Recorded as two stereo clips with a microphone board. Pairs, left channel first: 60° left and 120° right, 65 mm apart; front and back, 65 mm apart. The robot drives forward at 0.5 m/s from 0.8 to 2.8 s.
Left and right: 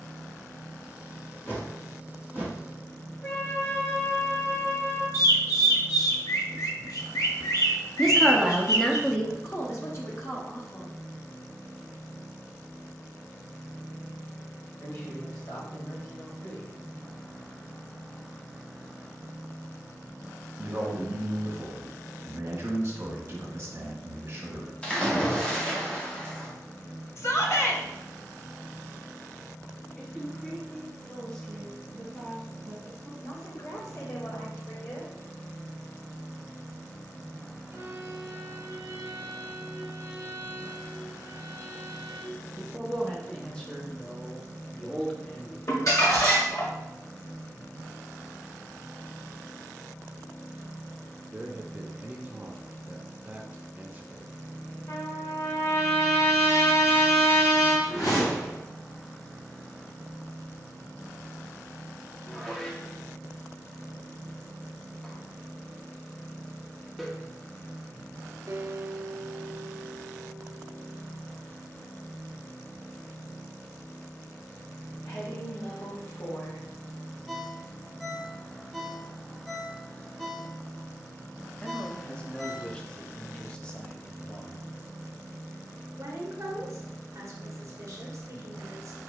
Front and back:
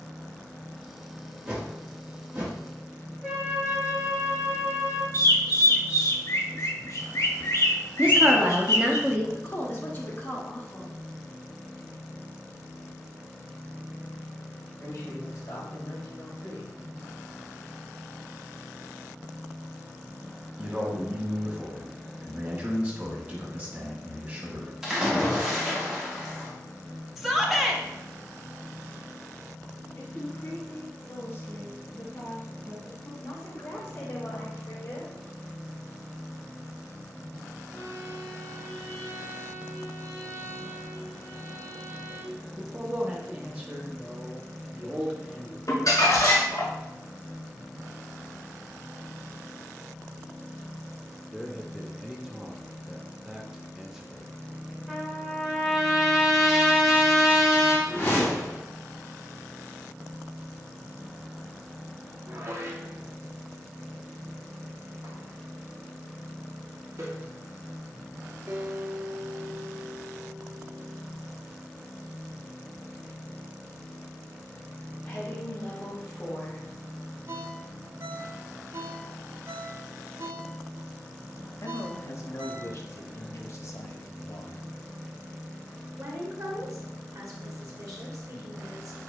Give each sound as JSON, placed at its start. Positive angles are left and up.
{"t": 1.4, "sound": "a whoosh", "azimuth_deg": 105, "distance_m": 2.0}
{"t": 3.2, "sound": "a flute", "azimuth_deg": 105, "distance_m": 2.0}
{"t": 5.1, "sound": "a bird", "azimuth_deg": 35, "distance_m": 0.6}
{"t": 8.0, "sound": "a woman speaking", "azimuth_deg": 140, "distance_m": 0.8}
{"t": 9.3, "sound": "a woman speaking", "azimuth_deg": 45, "distance_m": 1.1}
{"t": 14.8, "sound": "a man speaking", "azimuth_deg": 35, "distance_m": 2.5}
{"t": 20.6, "sound": "a man speaking", "azimuth_deg": -135, "distance_m": 1.4}
{"t": 24.8, "sound": "a splash", "azimuth_deg": 110, "distance_m": 1.2}
{"t": 27.2, "sound": "a shout", "azimuth_deg": 95, "distance_m": 0.9}
{"t": 30.0, "sound": "a woman speaking", "azimuth_deg": -10, "distance_m": 1.2}
{"t": 33.2, "sound": "a woman speaking", "azimuth_deg": 55, "distance_m": 2.5}
{"t": 37.7, "sound": "a violin", "azimuth_deg": -155, "distance_m": 0.8}
{"t": 42.6, "sound": "a man speaking", "azimuth_deg": 130, "distance_m": 0.9}
{"t": 45.7, "sound": "crumpling", "azimuth_deg": 30, "distance_m": 1.6}
{"t": 51.2, "sound": "a man speaking", "azimuth_deg": -105, "distance_m": 0.5}
{"t": 54.9, "sound": "a trumpet", "azimuth_deg": 100, "distance_m": 1.0}
{"t": 57.9, "sound": "a whoosh", "azimuth_deg": 60, "distance_m": 1.6}
{"t": 62.3, "sound": "dishes clattering", "azimuth_deg": 145, "distance_m": 0.7}
{"t": 68.5, "sound": "a guitar", "azimuth_deg": -135, "distance_m": 1.6}
{"t": 75.0, "sound": "a woman speaking", "azimuth_deg": 75, "distance_m": 2.5}
{"t": 77.3, "sound": "a ringtone", "azimuth_deg": 150, "distance_m": 0.6}
{"t": 81.6, "sound": "a man speaking", "azimuth_deg": -10, "distance_m": 0.7}
{"t": 86.0, "sound": "a woman speaking", "azimuth_deg": -150, "distance_m": 1.2}